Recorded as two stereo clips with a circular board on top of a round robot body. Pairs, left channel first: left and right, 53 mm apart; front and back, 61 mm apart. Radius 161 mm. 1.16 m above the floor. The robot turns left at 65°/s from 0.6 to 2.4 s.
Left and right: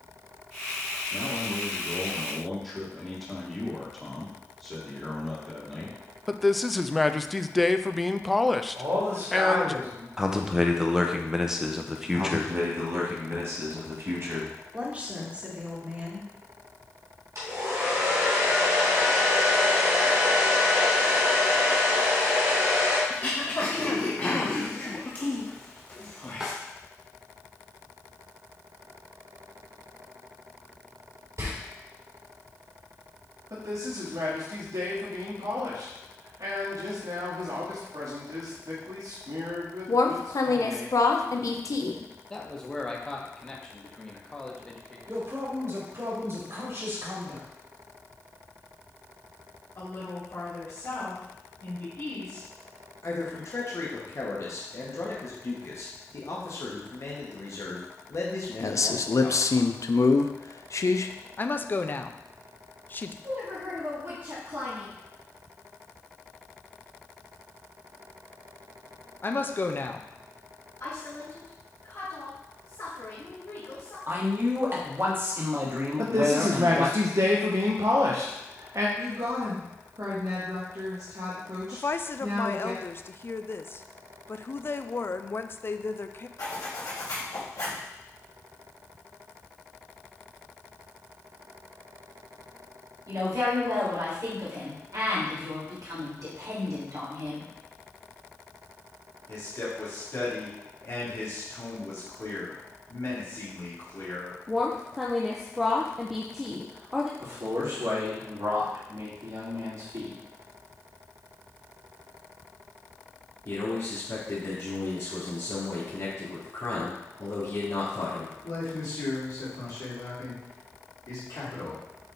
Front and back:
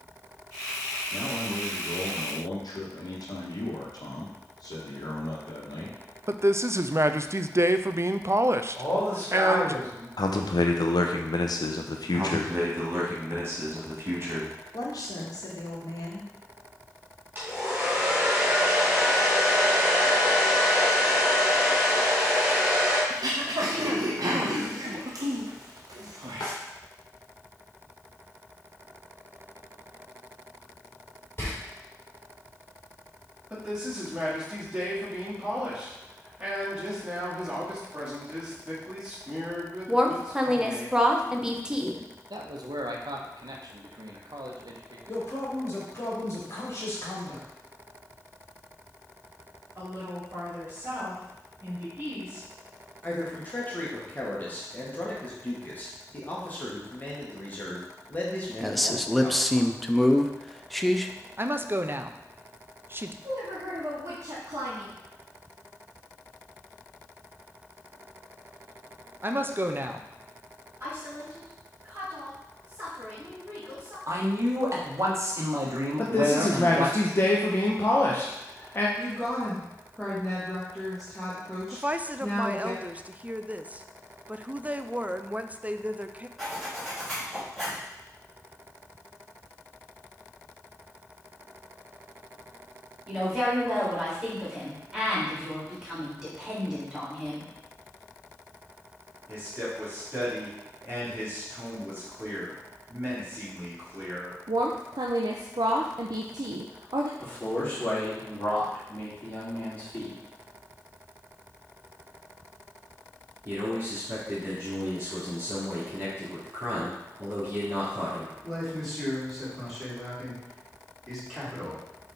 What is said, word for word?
"Now I'm ready to go on a long trip anytime you are, Tom," said the aeronaut that night. "But this is His Majesty's day for being polished." All the and contemplated the lurking menaces of the future. Contemplated the lurking menaces of the future. "Lunch, sir," said the old man. "But this is His Majesty's day for being polished. And just now his August present is thickly smeared with warmth, cleanliness, broth, and beef tea." That was where I caught the connection between a college education. "Your problems are problems of conscious conduct." A little farther south, in the east, either from treachery or cowardice, Andronicus Ducas, the officer who commanded the reserve, led his men. As his lips seemed to move, she... "I must go now." She... "You never heard of a woodchuck climbing?" "I must go now." "Isolate, cut off, suffering, in regal suffering." "I knew at once in my dream..." "But this is His Majesty's day for being polished. And..." "You've gone," cried Ned Rector as Todd approached. "Suffice it of now my elders to hear this, but who they were and whence they thither came..." "You know very well what I think of him, and of your becoming dependent on him." His step was steady, and his tone was clear, menacingly clear. "Warmth, cleanliness, broth, and beef tea are the..." The floor swayed and rocked beneath the young man's feet. He had always suspected that Julius was in some way connected with the crime, although he had not thought him. "Life, monsieur," said Planchet, laughing, "is capital.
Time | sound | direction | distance
1.1 | a man speaking | 85° left | 1.3 m
6.3 | a man speaking | straight behind | 0.6 m
8.8 | a man speaking | 60° right | 3 m
10.2 | a man speaking | 10° right | 0.7 m
12.1 | a man speaking | 130° right | 2.0 m
14.7 | a woman speaking | 20° right | 1.5 m
17.4 | a hair dryer | 120° right | 2.5 m
23.1 | throat clearing | 155° left | 0.9 m
26.4 | a drawer | 15° right | 1.2 m
31.4 | a door slam | 60° right | 3 m
33.5 | a man speaking | 105° right | 2 m
39.9 | a woman speaking | 100° left | 1.0 m
42.3 | a man speaking | 170° left | 1.1 m
45.1 | a man speaking | 50° right | 2.5 m
49.8 | a woman speaking | 125° left | 2.5 m
53.0 | a man speaking | 60° left | 1.5 m
58.6 | a man speaking | 85° left | 0.7 m
61.4 | a woman speaking | 135° left | 0.7 m
63.2 | a woman speaking | 130° right | 1.4 m
69.2 | a woman speaking | 130° left | 0.8 m
70.8 | a woman speaking | 125° left | 3 m
74.1 | a man speaking | 140° right | 1.3 m
76.0 | a man speaking | 60° right | 0.8 m
79.0 | a woman speaking | 90° right | 1.5 m
81.7 | a woman speaking | 120° left | 0.6 m
86.4 | a zipper | 90° left | 3 m
93.1 | a woman speaking | 100° right | 3 m
99.3 | a man speaking | 120° left | 3.5 m
104.5 | a woman speaking | 175° right | 0.5 m
107.2 | a man speaking | 65° right | 2.5 m
113.5 | a man speaking | 130° left | 3 m
118.4 | a man speaking | 90° left | 3 m